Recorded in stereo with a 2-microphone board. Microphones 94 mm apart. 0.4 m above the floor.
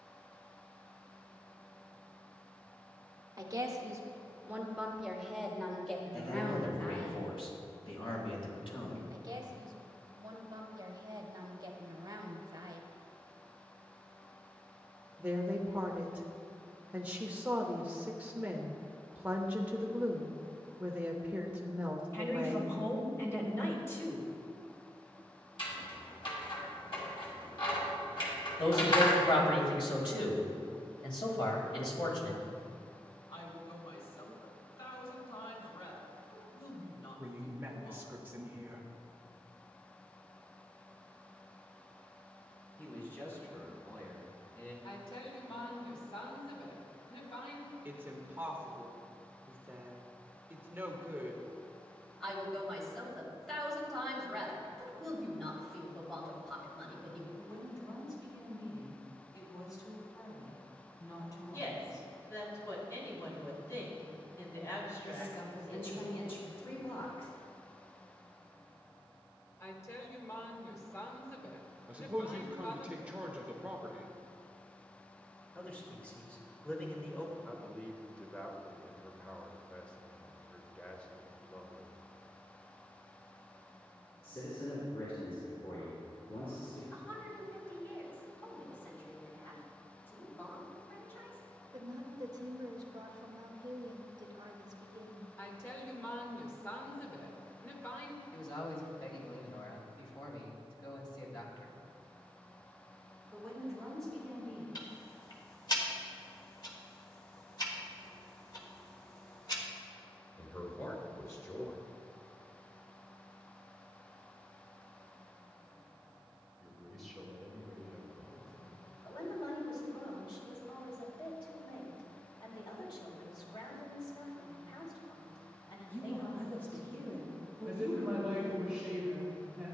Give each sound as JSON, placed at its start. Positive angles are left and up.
{"t": 3.4, "sound": "a woman speaking", "side_deg": -40, "distance_m": 1.2}
{"t": 6.1, "sound": "a man speaking", "side_deg": 60, "distance_m": 2.5}
{"t": 9.1, "sound": "a woman speaking", "side_deg": -45, "distance_m": 1.1}
{"t": 15.2, "sound": "a woman speaking", "side_deg": -15, "distance_m": 0.9}
{"t": 22.1, "sound": "a woman speaking", "side_deg": 25, "distance_m": 1.9}
{"t": 25.6, "sound": "scissors", "side_deg": 60, "distance_m": 2.0}
{"t": 28.6, "sound": "a man speaking", "side_deg": 55, "distance_m": 2.5}
{"t": 33.3, "sound": "a woman speaking", "side_deg": 60, "distance_m": 3.0}
{"t": 37.2, "sound": "a man speaking", "side_deg": -20, "distance_m": 0.9}
{"t": 42.8, "sound": "a man speaking", "side_deg": 20, "distance_m": 2.5}
{"t": 44.8, "sound": "a woman speaking", "side_deg": 60, "distance_m": 3.0}
{"t": 47.9, "sound": "a woman speaking", "side_deg": -20, "distance_m": 1.0}
{"t": 52.2, "sound": "a woman speaking", "side_deg": 5, "distance_m": 2.0}
{"t": 57.4, "sound": "a woman speaking", "side_deg": 40, "distance_m": 3.5}
{"t": 61.5, "sound": "a woman speaking", "side_deg": 30, "distance_m": 3.0}
{"t": 65.0, "sound": "a woman speaking", "side_deg": 65, "distance_m": 3.0}
{"t": 69.6, "sound": "a woman speaking", "side_deg": 30, "distance_m": 1.3}
{"t": 71.9, "sound": "a man speaking", "side_deg": -15, "distance_m": 0.8}
{"t": 75.5, "sound": "a man speaking", "side_deg": 15, "distance_m": 1.4}
{"t": 77.5, "sound": "a man speaking", "side_deg": 10, "distance_m": 1.1}
{"t": 84.2, "sound": "a man speaking", "side_deg": 70, "distance_m": 3.0}
{"t": 86.9, "sound": "a woman speaking", "side_deg": 20, "distance_m": 2.5}
{"t": 91.7, "sound": "a woman speaking", "side_deg": -40, "distance_m": 1.0}
{"t": 95.4, "sound": "a woman speaking", "side_deg": 25, "distance_m": 1.6}
{"t": 98.3, "sound": "a man speaking", "side_deg": 50, "distance_m": 1.8}
{"t": 103.3, "sound": "a woman speaking", "side_deg": 5, "distance_m": 1.9}
{"t": 104.8, "sound": "ticking", "side_deg": 40, "distance_m": 1.5}
{"t": 110.4, "sound": "a man speaking", "side_deg": 30, "distance_m": 1.8}
{"t": 116.6, "sound": "a man speaking", "side_deg": 0, "distance_m": 2.0}
{"t": 119.0, "sound": "a woman speaking", "side_deg": 45, "distance_m": 2.5}
{"t": 125.9, "sound": "a woman speaking", "side_deg": 20, "distance_m": 3.5}
{"t": 127.7, "sound": "a woman speaking", "side_deg": -10, "distance_m": 2.0}